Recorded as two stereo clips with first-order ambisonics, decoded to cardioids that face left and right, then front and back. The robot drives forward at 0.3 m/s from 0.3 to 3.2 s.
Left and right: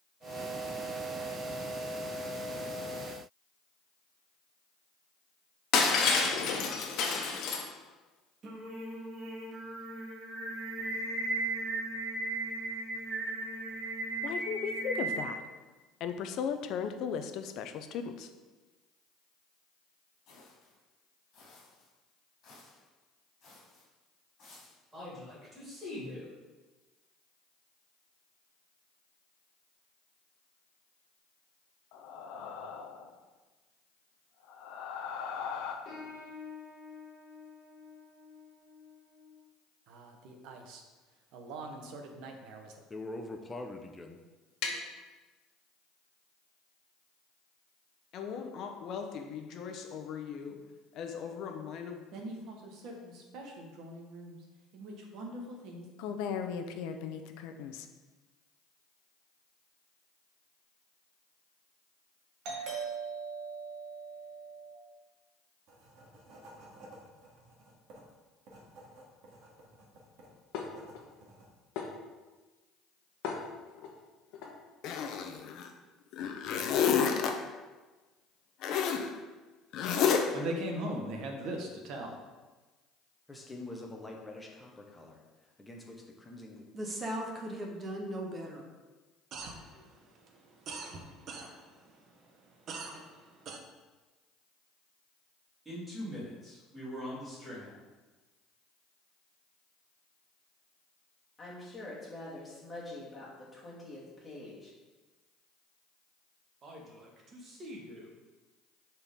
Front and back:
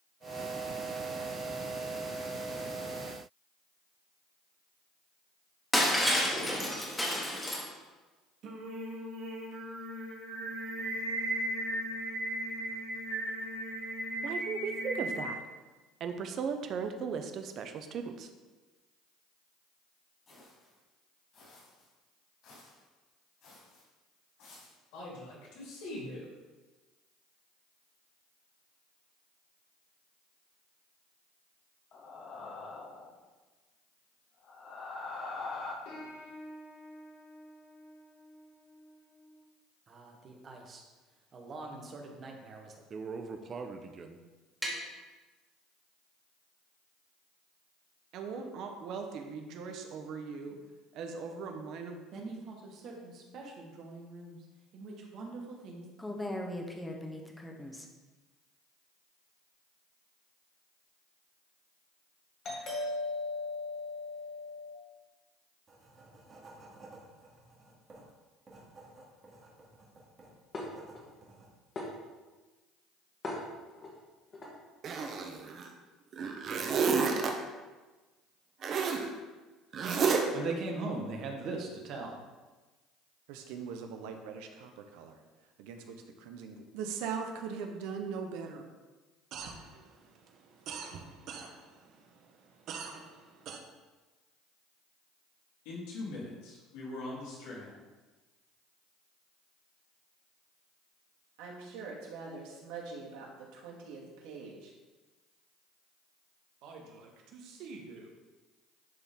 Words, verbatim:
Why didn't we think of that? And Priscilla turned to the list of special students. I'd like to see him. Ah, the ice. A long and sordid nightmare was the... They were overclouded again. And won't Aunt Wealthy rejoice over you as over a mine of... Then he thought of certain special drawing rooms in which wonderful things... Colbert reappeared beneath the curtains. When they came home, they had this to tell. Her skin was of a light reddish copper color, against which the crimson... The South could have done no better. In two minutes, we were on the Strand. I'm sure it's rather smudgy about the twentieth page. I'd like to see him.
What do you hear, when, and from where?
5.7 s breaking glass: 80° left, 1.2 m
8.4 s singing: 145° right, 1.3 m
14.2 s a woman speaking: 130° left, 0.6 m
20.3 s footsteps: 65° left, 3 m; by 24.7 s 30° left, 6.5 m
24.9 s a man speaking: 15° right, 4 m
31.9 s breathing: 60° left, 0.8 m
35.9 s a piano: 25° left, 3 m
39.9 s a man speaking: 115° right, 1.0 m
42.9 s a man speaking: 160° left, 0.5 m
44.6 s tapping: 85° left, 1.3 m
48.1 s a woman speaking: 140° left, 0.9 m
52.1 s a woman speaking: 130° right, 1.4 m
56.0 s a woman speaking: 85° left, 0.8 m
62.5 s a doorbell: 55° right, 2.5 m
65.7 s writing: 115° right, 1.6 m
70.5 s dishes clattering: 65° left, 1.4 m
74.8 s a zipper: 125° left, 0.7 m
80.3 s a man speaking: 130° right, 1.3 m
83.3 s a man speaking: 175° left, 1.0 m
86.7 s a woman speaking: 155° right, 0.9 m
89.3 s a cough: 140° right, 0.9 m
95.7 s a man speaking: 10° right, 3 m
101.4 s a woman speaking: 175° left, 2 m
106.6 s a man speaking: 150° right, 1.5 m